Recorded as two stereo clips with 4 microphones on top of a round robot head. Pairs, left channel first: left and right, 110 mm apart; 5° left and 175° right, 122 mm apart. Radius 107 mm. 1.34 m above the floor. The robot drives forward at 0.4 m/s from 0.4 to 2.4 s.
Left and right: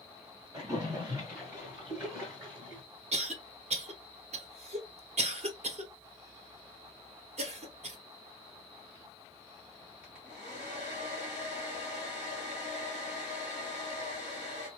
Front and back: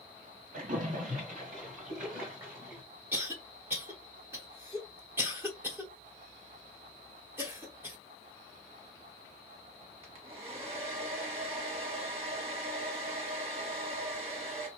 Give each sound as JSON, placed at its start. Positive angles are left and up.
{"t": 0.5, "sound": "a splash", "azimuth_deg": -155, "distance_m": 1.2}
{"t": 3.1, "sound": "a cough", "azimuth_deg": -100, "distance_m": 0.9}
{"t": 10.0, "sound": "a hair dryer", "azimuth_deg": 150, "distance_m": 1.1}